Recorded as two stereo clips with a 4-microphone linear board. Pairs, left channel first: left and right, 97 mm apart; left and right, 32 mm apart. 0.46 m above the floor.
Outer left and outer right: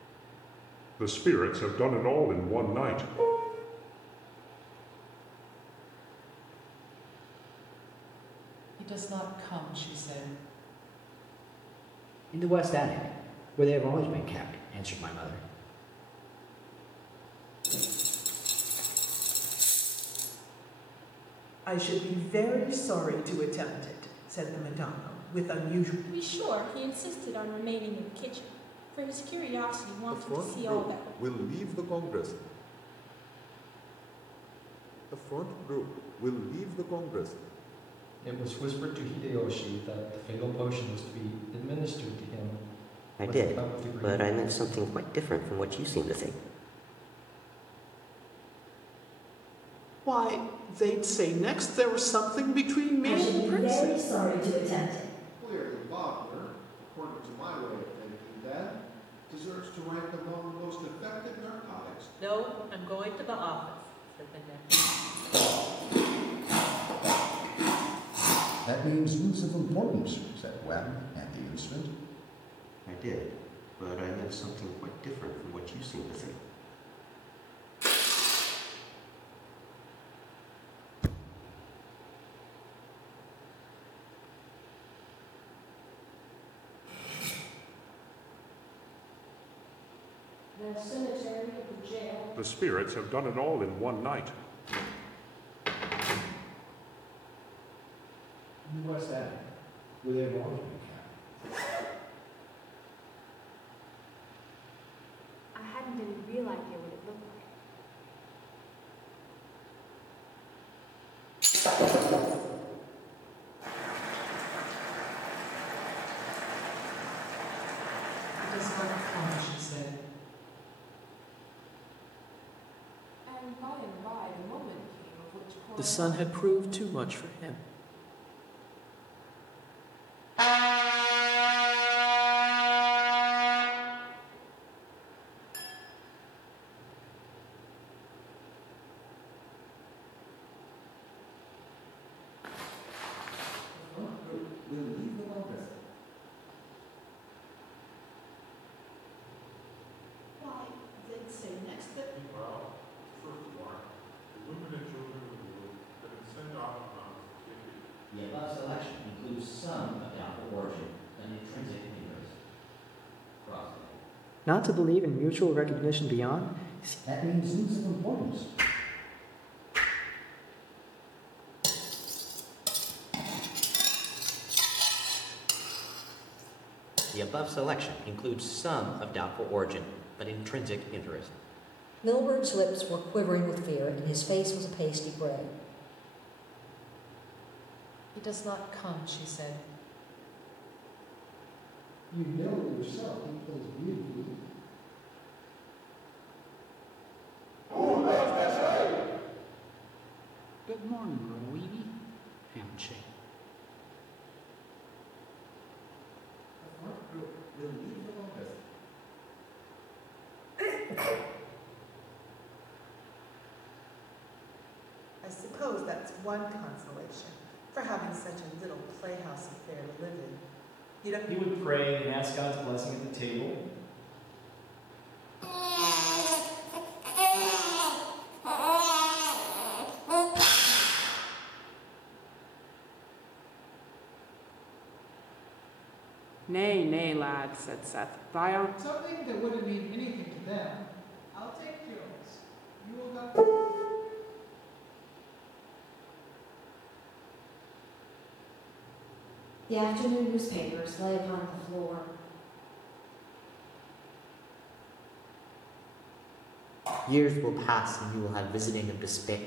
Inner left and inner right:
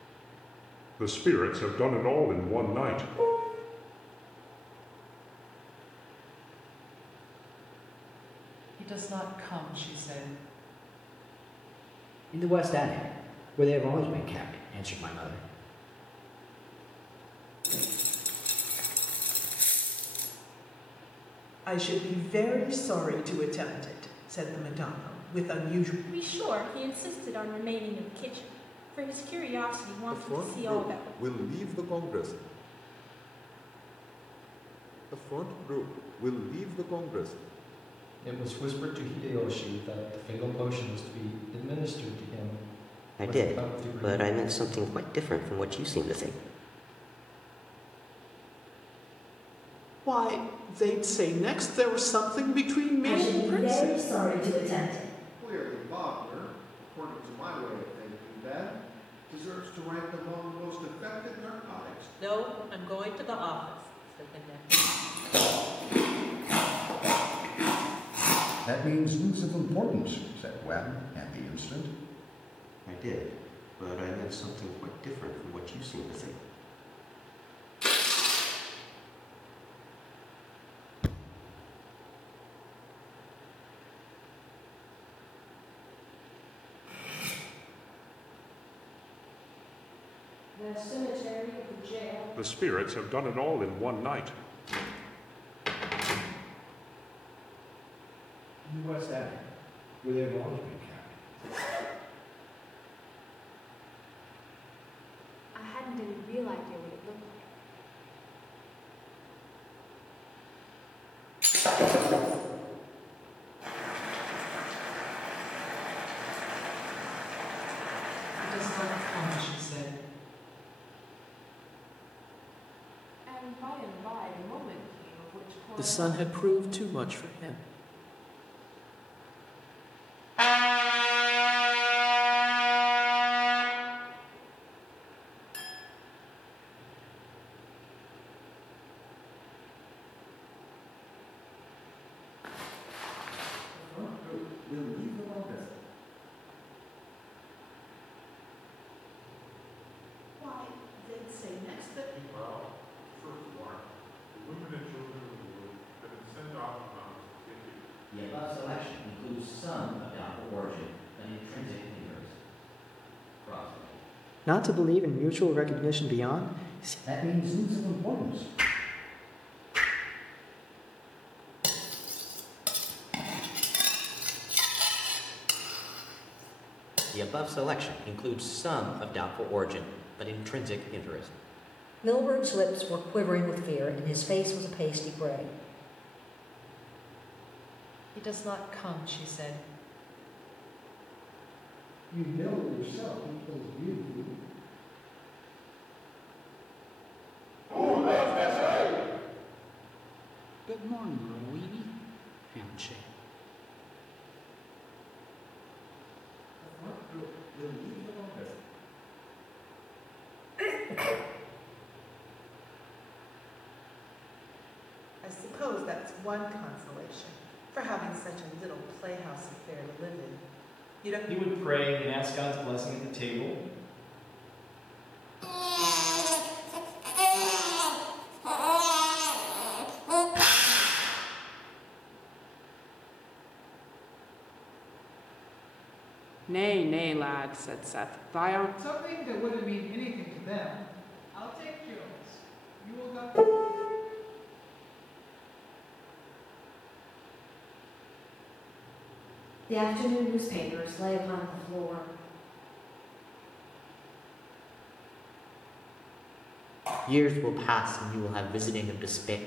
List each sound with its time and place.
1.0 s a man speaking: centre (ahead or behind), 1.0 m
3.2 s a piano: 5° right (ahead or behind), 0.8 m
8.8 s a woman speaking: 70° right (ahead or behind), 2.5 m
12.3 s a man speaking: 5° left (ahead or behind), 1.1 m
17.6 s a dropped coin: 65° left (ahead or behind), 1.0 m
21.7 s a woman speaking: 25° left (ahead or behind), 2.5 m
26.1 s a woman speaking: 60° right (ahead or behind), 1.8 m
30.1 s a man speaking: 5° left (ahead or behind), 1.2 m
35.1 s a man speaking: 30° left (ahead or behind), 0.9 m
38.2 s a man speaking: 5° right (ahead or behind), 2.5 m
43.2 s a man speaking: 20° right (ahead or behind), 1.0 m
50.1 s a woman speaking: centre (ahead or behind), 1.3 m
53.0 s a woman speaking: 40° left (ahead or behind), 7.5 m
55.4 s a man speaking: 80° right, 7.5 m
62.2 s a woman speaking: 15° right (ahead or behind), 2 m
64.7 s chewing: 55° left (ahead or behind), 3.5 m
68.7 s a man speaking: 55° left (ahead or behind), 2 m
72.9 s a man speaking: 5° left (ahead or behind), 3 m
77.8 s tearing paper: 25° left (ahead or behind), 4 m
81.0 s a thud: 30° left (ahead or behind), 0.6 m
86.9 s cutlery clinking: 65° right (ahead or behind), 2.5 m
90.6 s a woman speaking: 10° left (ahead or behind), 5 m
92.4 s a man speaking: 25° right (ahead or behind), 0.8 m
94.7 s a cupboard door: 15° left (ahead or behind), 1.5 m
98.6 s a man speaking: 60° right (ahead or behind), 6 m
101.4 s a zipper: centre (ahead or behind), 3.5 m
105.5 s a woman speaking: 15° left (ahead or behind), 1.7 m
111.4 s breaking glass: 85° right, 3.5 m
113.6 s boiling: 35° right (ahead or behind), 3.5 m
118.4 s a woman speaking: 35° left (ahead or behind), 4.5 m
123.3 s a woman speaking: 55° right (ahead or behind), 3.5 m
125.8 s a woman speaking: centre (ahead or behind), 0.8 m
130.4 s a trumpet: 45° left (ahead or behind), 3 m
135.5 s a clink: 30° left (ahead or behind), 3.5 m
142.4 s footsteps: centre (ahead or behind), 3 m; by 143.6 s 15° left (ahead or behind), 3 m
143.7 s a man speaking: 80° right, 8 m
150.4 s a woman speaking: 80° right, 6 m
152.1 s a man speaking: 60° right (ahead or behind), 7 m
158.1 s a man speaking: 70° left (ahead or behind), 7 m
164.5 s a man speaking: 15° left (ahead or behind), 0.8 m
167.1 s a man speaking: 70° right (ahead or behind), 2.5 m
168.6 s a whoosh: 25° right (ahead or behind), 6.5 m
171.6 s cutlery clinking: 55° right (ahead or behind), 1.3 m
177.1 s a man speaking: 5° right (ahead or behind), 1.3 m
182.0 s a woman speaking: 55° left (ahead or behind), 1.7 m
188.2 s a woman speaking: 45° left (ahead or behind), 1.5 m
192.1 s a man speaking: 60° left (ahead or behind), 6.5 m
197.7 s a shout: 40° right (ahead or behind), 2.5 m
200.7 s a man speaking: 15° right (ahead or behind), 0.9 m
206.6 s a man speaking: 5° right (ahead or behind), 8 m
210.6 s a sneeze: 35° right (ahead or behind), 1.7 m
215.2 s a woman speaking: 35° right (ahead or behind), 2.5 m
221.3 s a man speaking: 30° left (ahead or behind), 3.5 m
225.4 s a baby crying: 15° left (ahead or behind), 1.7 m
230.3 s a drill: 65° right (ahead or behind), 2.5 m
236.5 s a woman speaking: 20° right (ahead or behind), 0.7 m
238.8 s a woman speaking: 65° left (ahead or behind), 5 m
241.3 s a woman speaking: 45° left (ahead or behind), 3.5 m
243.3 s a piano: 35° left (ahead or behind), 1.8 m
249.7 s a woman speaking: 65° left (ahead or behind), 8 m
254.7 s a squeak: 65° right (ahead or behind), 4 m
257.1 s a man speaking: 35° left (ahead or behind), 1.2 m